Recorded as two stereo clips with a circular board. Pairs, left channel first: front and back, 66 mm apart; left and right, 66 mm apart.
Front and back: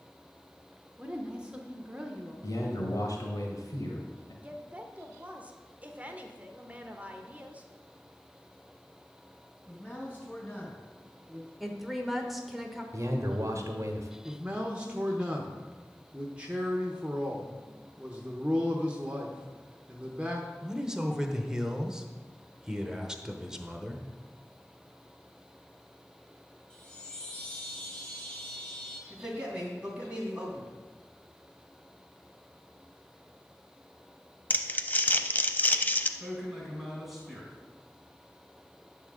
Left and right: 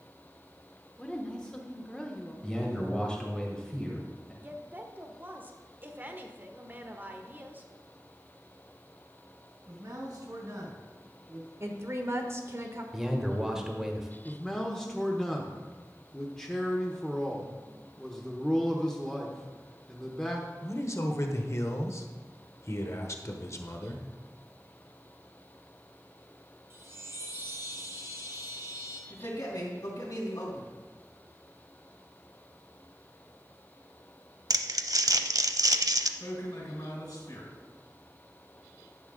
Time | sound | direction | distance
1.0 | a woman speaking | 145° left | 0.9 m
2.4 | a man speaking | 15° left | 1.5 m
4.4 | a woman speaking | 130° right | 0.9 m
9.7 | a man speaking | 60° right | 4 m
11.6 | a woman speaking | 95° right | 1.1 m
12.9 | a man speaking | 170° right | 1.2 m
14.2 | a man speaking | 155° left | 0.9 m
20.6 | a man speaking | 105° left | 1.0 m
26.7 | a chime | 70° right | 1.4 m
29.1 | a man speaking | 105° left | 2.5 m
34.5 | crumpling | 65° right | 0.5 m
36.2 | a man speaking | 95° left | 3.5 m